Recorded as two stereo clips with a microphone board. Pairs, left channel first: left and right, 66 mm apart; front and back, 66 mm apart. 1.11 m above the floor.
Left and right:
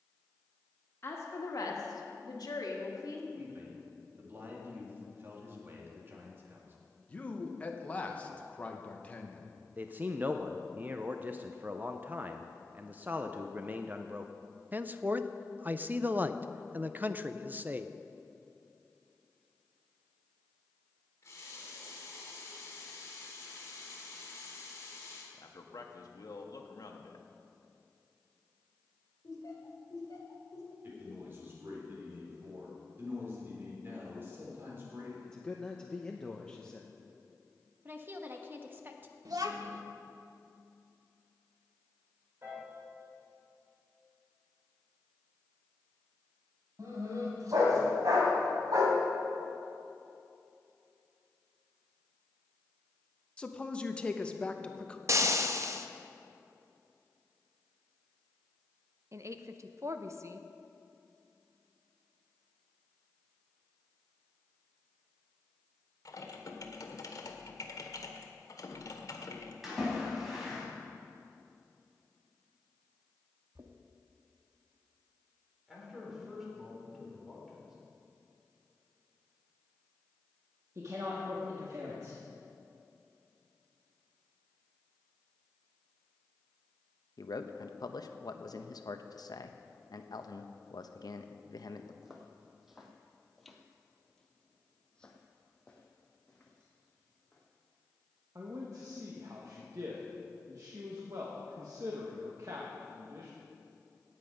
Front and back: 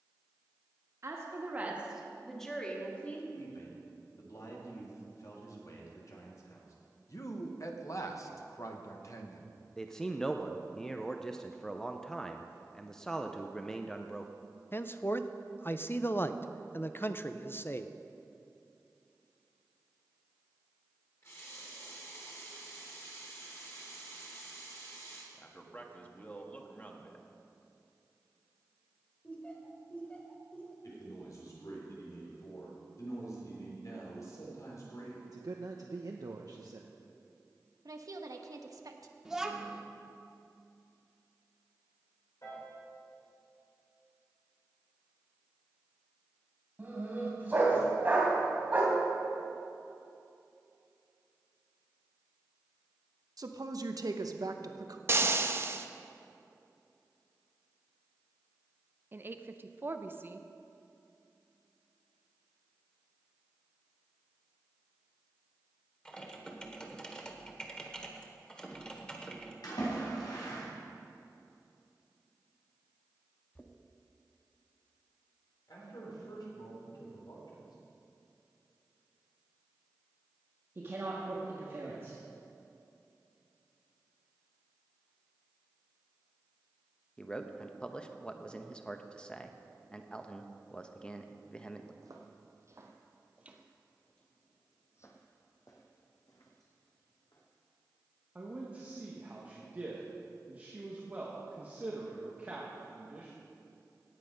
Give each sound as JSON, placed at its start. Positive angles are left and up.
{"t": 1.0, "sound": "a woman speaking", "azimuth_deg": 140, "distance_m": 1.8}
{"t": 3.3, "sound": "a man speaking", "azimuth_deg": -35, "distance_m": 2.5}
{"t": 7.1, "sound": "a man speaking", "azimuth_deg": 25, "distance_m": 1.1}
{"t": 9.8, "sound": "a man speaking", "azimuth_deg": -75, "distance_m": 0.6}
{"t": 14.7, "sound": "a man speaking", "azimuth_deg": -40, "distance_m": 0.5}
{"t": 21.2, "sound": "a running tap", "azimuth_deg": 45, "distance_m": 2.5}
{"t": 25.3, "sound": "a man speaking", "azimuth_deg": 65, "distance_m": 1.4}
{"t": 29.2, "sound": "laughter", "azimuth_deg": 70, "distance_m": 2.5}
{"t": 30.8, "sound": "a man speaking", "azimuth_deg": -35, "distance_m": 4.0}
{"t": 35.2, "sound": "a man speaking", "azimuth_deg": 165, "distance_m": 0.7}
{"t": 37.9, "sound": "a woman speaking", "azimuth_deg": -145, "distance_m": 1.1}
{"t": 39.2, "sound": "a child speaking", "azimuth_deg": -95, "distance_m": 1.3}
{"t": 42.4, "sound": "a piano", "azimuth_deg": -40, "distance_m": 5.0}
{"t": 46.8, "sound": "a dog barking", "azimuth_deg": -115, "distance_m": 3.0}
{"t": 53.4, "sound": "a woman speaking", "azimuth_deg": 165, "distance_m": 0.9}
{"t": 55.1, "sound": "frying", "azimuth_deg": -125, "distance_m": 0.7}
{"t": 59.1, "sound": "a woman speaking", "azimuth_deg": -125, "distance_m": 0.7}
{"t": 66.0, "sound": "typing on a keyboard", "azimuth_deg": 75, "distance_m": 1.2}
{"t": 69.6, "sound": "a splash", "azimuth_deg": -5, "distance_m": 5.0}
{"t": 73.5, "sound": "knocking", "azimuth_deg": -65, "distance_m": 1.1}
{"t": 75.7, "sound": "a man speaking", "azimuth_deg": -5, "distance_m": 4.5}
{"t": 80.8, "sound": "a woman speaking", "azimuth_deg": -125, "distance_m": 1.5}
{"t": 87.2, "sound": "a man speaking", "azimuth_deg": 75, "distance_m": 0.9}
{"t": 92.0, "sound": "footsteps", "azimuth_deg": -170, "distance_m": 2.0}
{"t": 98.3, "sound": "a man speaking", "azimuth_deg": -115, "distance_m": 1.4}